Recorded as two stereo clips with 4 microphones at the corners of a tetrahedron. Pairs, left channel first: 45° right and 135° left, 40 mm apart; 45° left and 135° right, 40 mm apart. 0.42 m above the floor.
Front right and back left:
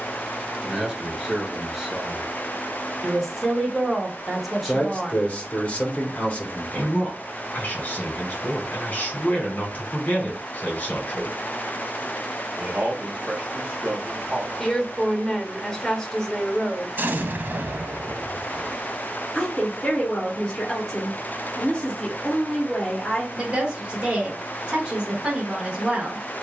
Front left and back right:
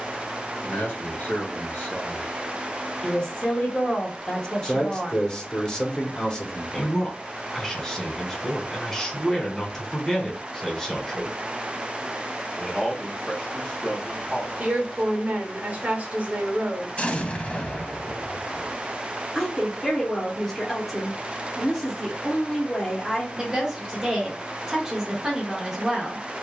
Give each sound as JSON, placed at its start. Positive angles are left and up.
{"t": 0.6, "sound": "a man speaking", "azimuth_deg": 55, "distance_m": 2.0}
{"t": 3.0, "sound": "a woman speaking", "azimuth_deg": 40, "distance_m": 0.9}
{"t": 4.7, "sound": "a man speaking", "azimuth_deg": -5, "distance_m": 1.0}
{"t": 6.7, "sound": "a man speaking", "azimuth_deg": -30, "distance_m": 1.2}
{"t": 12.6, "sound": "a man speaking", "azimuth_deg": 110, "distance_m": 0.9}
{"t": 14.6, "sound": "a woman speaking", "azimuth_deg": -110, "distance_m": 0.9}
{"t": 17.0, "sound": "an explosion", "azimuth_deg": 105, "distance_m": 0.5}
{"t": 19.4, "sound": "a woman speaking", "azimuth_deg": -25, "distance_m": 0.8}
{"t": 23.4, "sound": "a woman speaking", "azimuth_deg": 155, "distance_m": 0.8}